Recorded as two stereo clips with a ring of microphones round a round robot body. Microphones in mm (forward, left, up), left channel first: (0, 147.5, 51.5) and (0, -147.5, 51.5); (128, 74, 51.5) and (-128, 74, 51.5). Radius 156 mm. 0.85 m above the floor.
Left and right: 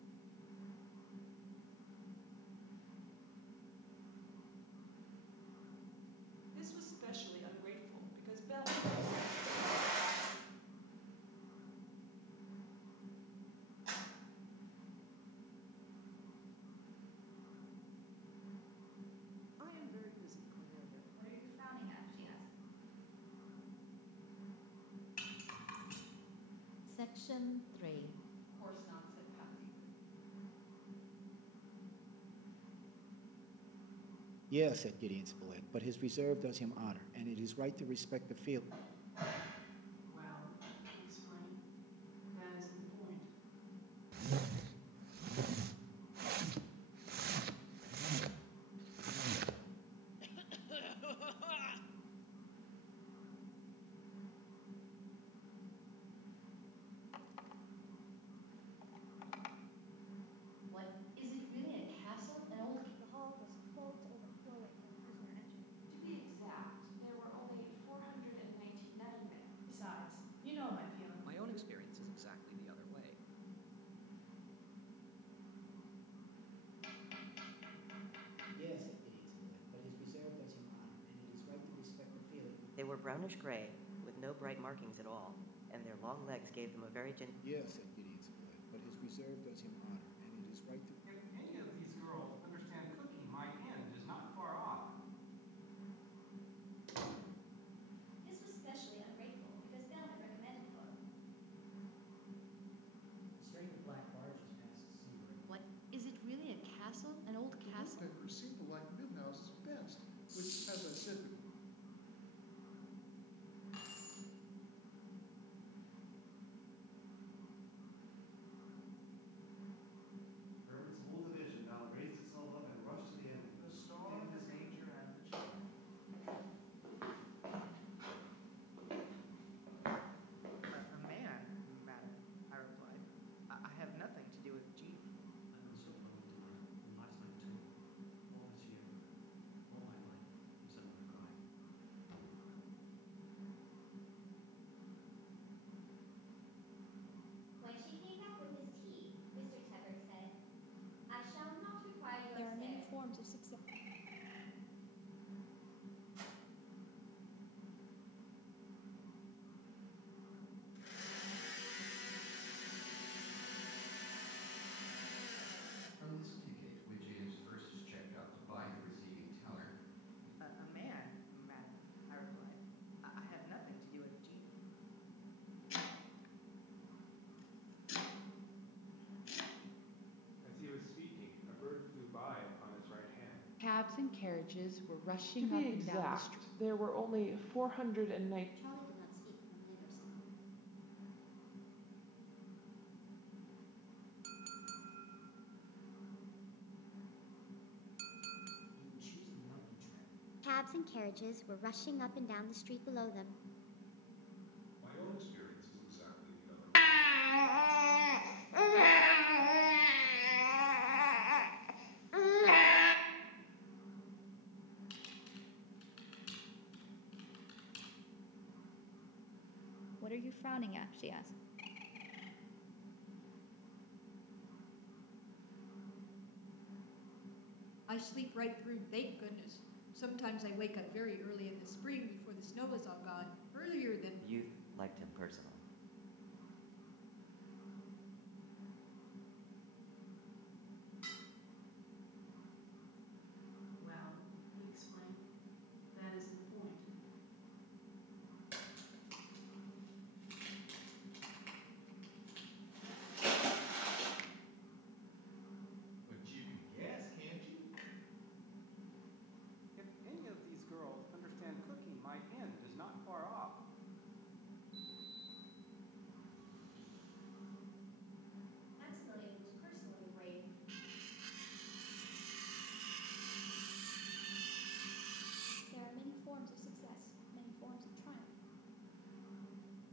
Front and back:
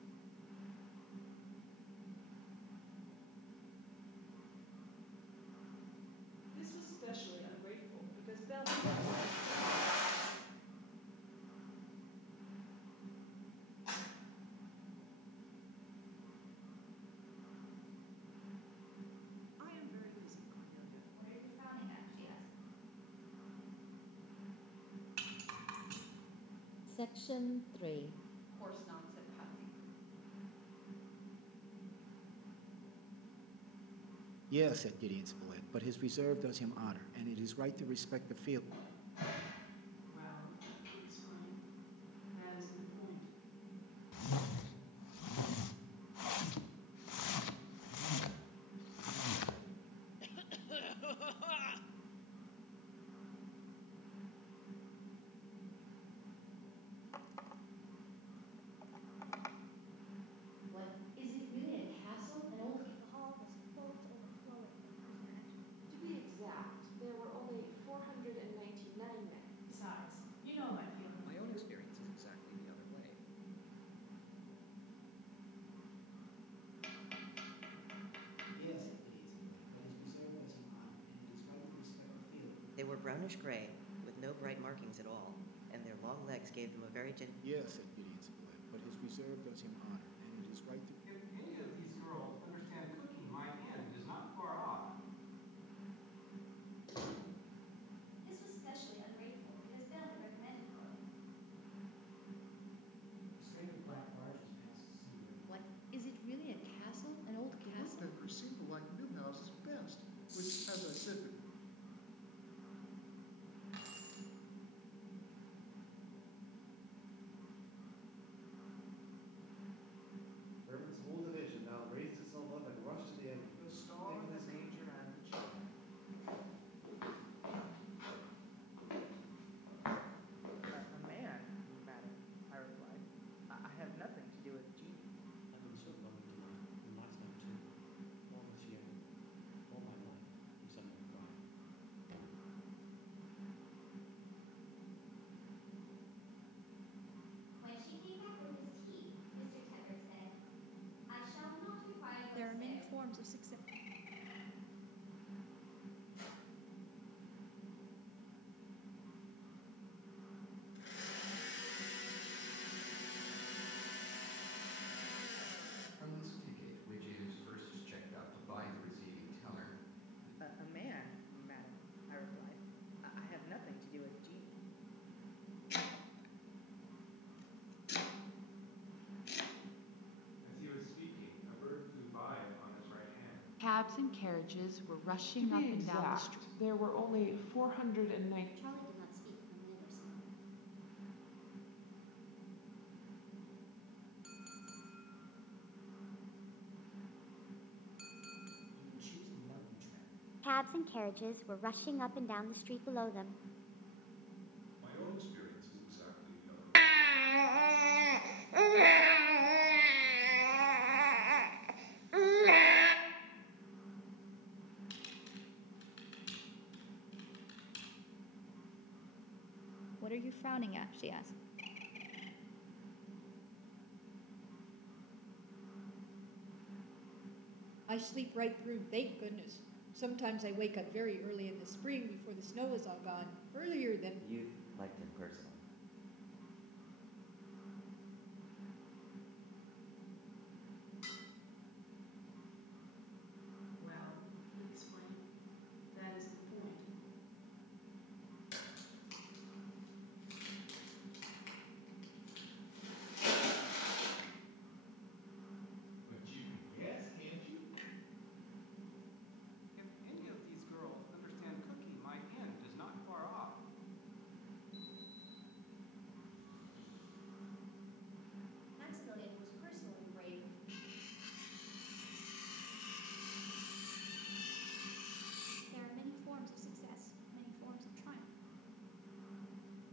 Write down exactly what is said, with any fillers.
This was especially ungrateful because Belle I am very busy, Cornelia. What are you frowning at? She asked. Section three. Of course not, said Patsy. Yes, said Gideon Spilett, but his reserve does him honor, and it is right to respect the feeling. Well, he explained, that isn't the point. Like, is it really a castle at all? The hall was full to overflowing when the prisoner entered. To be exact, there were only four hundred ninety-nine men. Besides, you know how I feel about My own experience is exactly the other way. Yes, said Gideon Spilett, but his reserve does him honor, and it is right to respect the feeling. They were brownish gray, with no bright markings at all, and their long legs gave them a very gen- Yes, said Gideon Spilett, but his reserve does him honor, and it is right to- If any of these girls understand cooking, my end is not far off. This was especially ungrateful because Belle had recommended the boat. A string of black barges passed the sea river. What? Is it really a castle? An old the castle? The woodpeckers seem to like new houses best, which, as I said before, Herbert's whole division now raised itself up and rushed to the engine. The storm, the major, and the children. I'm a man, madam, I replied. I, I have nothing to do with Jean. I've been so lonely tonight, and last night too. All that she ever, all my life. He suddenly cried. When she came back with his tea, Mister Tebbert said, I shall not require you There upstairs. Are many forms of success. On this ticket, which is first checked up by the receiving teller. A, a man, madam, I replied. I, I have nothing to do with Jean. As he was speaking, a bird flew by upon his right hand. Cabs and carriages were rushing up and down the street. There were only four hundred ninety. Charlie did not speak for a minute or so. You would choose among each other. Cabs and carriages were rushing up and down the street below them. My own experience is exactly the other way. What are you frowning at? She asked. I sleep right through, thank goodness. Sometimes I wake up very early in the spring before the snow is all gone, earlier than... Youth liked him personally. Well, he explained, that isn't the point. But you can guess, can't you? If any of these girls understand cooking, my end is not far off. Maximilian was personally brave. There are many forms of success, many forms of triumph.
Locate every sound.
6.5 s a woman speaking: 70° right, 3.5 m; by 9.7 s 100° right, 3.5 m
8.7 s a splash: 10° right, 6 m
13.9 s a clap: 40° right, 6.5 m
19.6 s a woman speaking: 165° right, 1.9 m
21.1 s a woman speaking: 35° right, 6.5 m
25.2 s a rattle: 155° left, 2.5 m
26.9 s a woman speaking: 70° left, 0.6 m
28.4 s a woman speaking: 85° left, 6.5 m
34.5 s a man speaking: 155° right, 0.5 m
38.7 s a cupboard door: 10° right, 7 m
40.1 s a woman speaking: 10° right, 8.5 m
44.1 s a whoosh: 30° right, 0.5 m
50.2 s a cough: 40° left, 0.6 m
57.1 s a running tap: 80° left, 1.0 m
60.7 s a woman speaking: 100° right, 3 m
63.0 s a woman speaking: 145° right, 1.1 m
65.9 s a woman speaking: 105° left, 2.5 m
69.7 s a woman speaking: straight ahead, 5.5 m
71.2 s a man speaking: 55° right, 1.0 m
76.8 s ticking: 85° left, 3.5 m
78.6 s a man speaking: 25° right, 3.5 m
82.8 s a man speaking: 170° right, 1.1 m
87.4 s a man speaking: 145° left, 1.0 m
91.1 s a man speaking: 10° right, 8.5 m
96.9 s a door slam: 75° right, 2.5 m
98.2 s a woman speaking: 20° right, 7 m
103.4 s a man speaking: 10° left, 4 m
105.5 s a woman speaking: 55° right, 1.2 m
107.5 s a man speaking: 35° left, 1.8 m
110.3 s a dropped coin: 50° left, 4 m
113.7 s keys jangling: 135° left, 5 m
120.7 s a man speaking: 105° left, 4 m
123.6 s a man speaking: 80° left, 8 m
125.3 s footsteps: straight ahead, 7.5 m; by 131.2 s 40° right, 4 m
130.7 s a man speaking: 95° right, 1.0 m
135.5 s a man speaking: 60° left, 2 m
142.1 s a thud: 120° left, 2.5 m
147.6 s a woman speaking: 20° right, 4.5 m
152.3 s a woman speaking: 155° left, 1.1 m
153.7 s a bird: 10° right, 2 m
156.2 s a whoosh: 60° right, 4 m
160.8 s a blender: 40° left, 1.9 m
166.0 s a man speaking: 85° left, 6 m
170.4 s a man speaking: 55° left, 1.2 m
175.7 s chopping: 45° left, 1.1 m
180.4 s a man speaking: 10° left, 3 m
183.6 s a woman speaking: 30° left, 1.0 m
185.4 s a woman speaking: straight ahead, 0.8 m
188.6 s a woman speaking: 145° left, 2 m
194.2 s a clink: 90° right, 1.0 m
198.8 s a man speaking: 120° left, 4.5 m
200.4 s a woman speaking: 80° left, 0.6 m
204.8 s a man speaking: 145° left, 6.5 m
206.8 s a baby crying: 135° left, 0.9 m
214.9 s typing on a keyboard: 45° left, 3 m
220.0 s a woman speaking: 40° left, 0.6 m
221.6 s a bird: 65° left, 1.2 m
227.9 s a woman speaking: 120° left, 1.3 m
234.2 s a man speaking: 95° right, 0.8 m
241.0 s dishes clattering: 5° left, 6 m
243.8 s a woman speaking: 45° left, 4 m
248.5 s a crack: 5° right, 7 m
254.2 s a finger snap: 75° right, 1.3 m
256.1 s a man speaking: 40° right, 4.5 m
257.7 s a clunk: 70° left, 3.5 m
259.8 s a man speaking: 10° right, 2.5 m
264.7 s a sliding door: 50° right, 3.5 m
268.8 s a woman speaking: 90° left, 7 m
270.7 s cutlery clinking: 40° right, 1.2 m
275.7 s a woman speaking: 165° left, 1.9 m